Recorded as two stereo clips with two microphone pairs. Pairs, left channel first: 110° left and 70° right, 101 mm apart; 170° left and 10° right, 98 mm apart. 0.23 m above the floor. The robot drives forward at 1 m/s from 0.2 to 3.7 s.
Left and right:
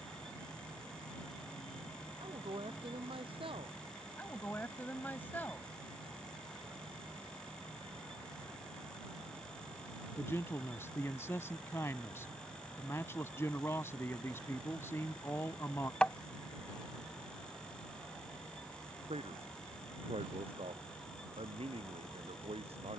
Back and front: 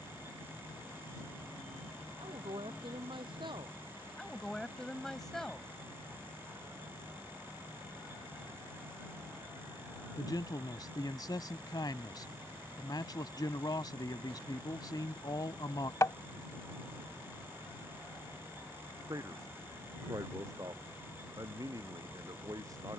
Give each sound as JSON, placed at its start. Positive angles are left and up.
{"t": 2.2, "sound": "a woman speaking", "azimuth_deg": -40}
{"t": 4.2, "sound": "a woman speaking", "azimuth_deg": 95}
{"t": 10.2, "sound": "a man speaking", "azimuth_deg": 160}
{"t": 16.0, "sound": "tapping", "azimuth_deg": 180}
{"t": 19.1, "sound": "a man speaking", "azimuth_deg": -60}